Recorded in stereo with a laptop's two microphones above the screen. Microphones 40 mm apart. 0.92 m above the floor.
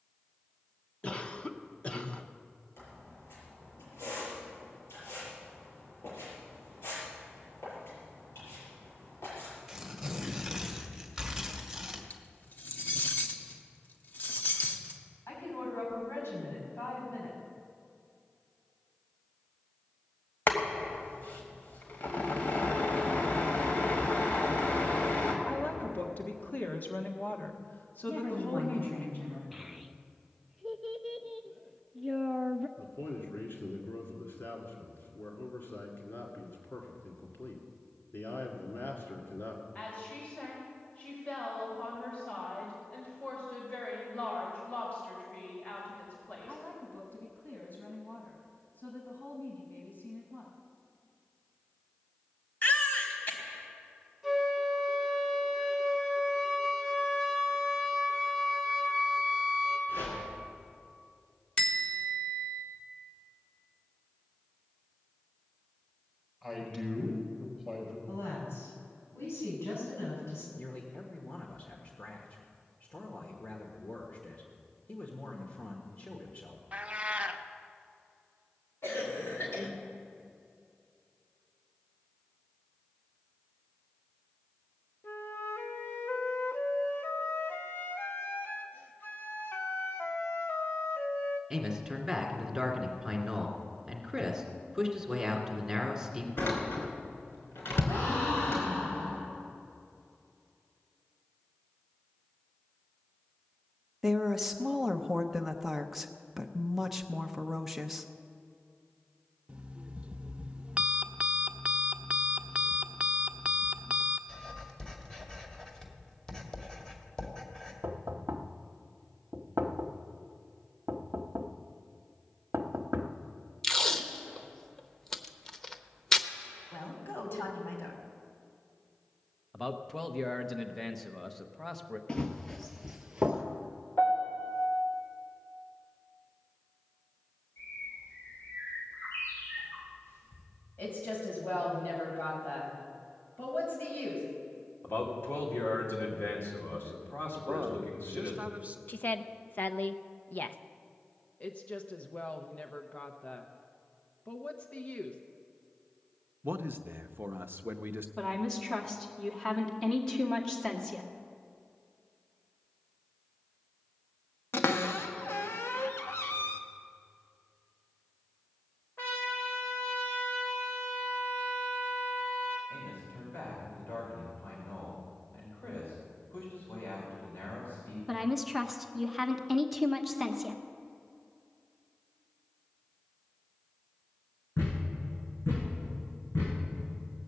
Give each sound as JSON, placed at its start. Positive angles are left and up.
{"t": 1.0, "sound": "a cough", "side_deg": 30, "distance_m": 0.8}
{"t": 2.8, "sound": "a squeak", "side_deg": 75, "distance_m": 6.5}
{"t": 9.7, "sound": "tearing paper", "side_deg": -5, "distance_m": 2.0}
{"t": 12.1, "sound": "cutlery clinking", "side_deg": 50, "distance_m": 0.7}
{"t": 15.3, "sound": "a woman speaking", "side_deg": 85, "distance_m": 5.5}
{"t": 20.5, "sound": "boiling", "side_deg": 55, "distance_m": 1.7}
{"t": 25.4, "sound": "a woman speaking", "side_deg": 45, "distance_m": 1.6}
{"t": 28.1, "sound": "a woman speaking", "side_deg": 50, "distance_m": 4.5}
{"t": 29.5, "sound": "a child speaking", "side_deg": 0, "distance_m": 0.5}
{"t": 32.8, "sound": "a man speaking", "side_deg": 60, "distance_m": 2.0}
{"t": 39.8, "sound": "a woman speaking", "side_deg": 35, "distance_m": 4.5}
{"t": 46.5, "sound": "a woman speaking", "side_deg": 50, "distance_m": 6.0}
{"t": 52.6, "sound": "a baby crying", "side_deg": 50, "distance_m": 1.2}
{"t": 54.2, "sound": "a flute", "side_deg": 0, "distance_m": 4.5}
{"t": 59.9, "sound": "a whoosh", "side_deg": 65, "distance_m": 3.0}
{"t": 61.6, "sound": "a bell", "side_deg": 25, "distance_m": 3.0}
{"t": 66.4, "sound": "a man speaking", "side_deg": 10, "distance_m": 5.0}
{"t": 68.1, "sound": "a woman speaking", "side_deg": 80, "distance_m": 5.5}
{"t": 70.5, "sound": "a man speaking", "side_deg": 50, "distance_m": 1.3}
{"t": 76.7, "sound": "a cat meowing", "side_deg": -30, "distance_m": 0.6}
{"t": 78.8, "sound": "a cough", "side_deg": 80, "distance_m": 3.0}
{"t": 85.0, "sound": "a flute", "side_deg": 55, "distance_m": 0.7}
{"t": 91.5, "sound": "a man speaking", "side_deg": -10, "distance_m": 2.5}
{"t": 96.4, "sound": "a door slam", "side_deg": 70, "distance_m": 3.0}
{"t": 97.9, "sound": "a gasp", "side_deg": 80, "distance_m": 4.5}
{"t": 104.0, "sound": "a woman speaking", "side_deg": -5, "distance_m": 0.7}
{"t": 109.5, "sound": "an alarm clock", "side_deg": -30, "distance_m": 0.5}
{"t": 114.3, "sound": "writing", "side_deg": 15, "distance_m": 2.0}
{"t": 117.8, "sound": "knocking", "side_deg": -80, "distance_m": 0.8}
{"t": 123.6, "sound": "tape being pulled", "side_deg": 15, "distance_m": 0.8}
{"t": 126.7, "sound": "a woman speaking", "side_deg": 70, "distance_m": 2.5}
{"t": 129.5, "sound": "a man speaking", "side_deg": 5, "distance_m": 0.8}
{"t": 132.1, "sound": "running footsteps", "side_deg": 25, "distance_m": 1.3}
{"t": 134.0, "sound": "a piano", "side_deg": 65, "distance_m": 3.0}
{"t": 137.6, "sound": "a bird", "side_deg": 80, "distance_m": 5.5}
{"t": 140.8, "sound": "a woman speaking", "side_deg": 50, "distance_m": 5.0}
{"t": 144.8, "sound": "a man speaking", "side_deg": 65, "distance_m": 2.5}
{"t": 147.3, "sound": "a man speaking", "side_deg": -35, "distance_m": 0.6}
{"t": 148.9, "sound": "a woman speaking", "side_deg": 45, "distance_m": 0.6}
{"t": 151.4, "sound": "a woman speaking", "side_deg": 35, "distance_m": 0.8}
{"t": 156.4, "sound": "a man speaking", "side_deg": -60, "distance_m": 0.6}
{"t": 158.2, "sound": "a woman speaking", "side_deg": 15, "distance_m": 2.0}
{"t": 164.5, "sound": "a cupboard door", "side_deg": 70, "distance_m": 0.7}
{"t": 169.0, "sound": "a trumpet", "side_deg": 50, "distance_m": 4.0}
{"t": 172.7, "sound": "a man speaking", "side_deg": 60, "distance_m": 4.0}
{"t": 178.1, "sound": "a woman speaking", "side_deg": -5, "distance_m": 1.0}
{"t": 184.6, "sound": "a thud", "side_deg": 80, "distance_m": 6.5}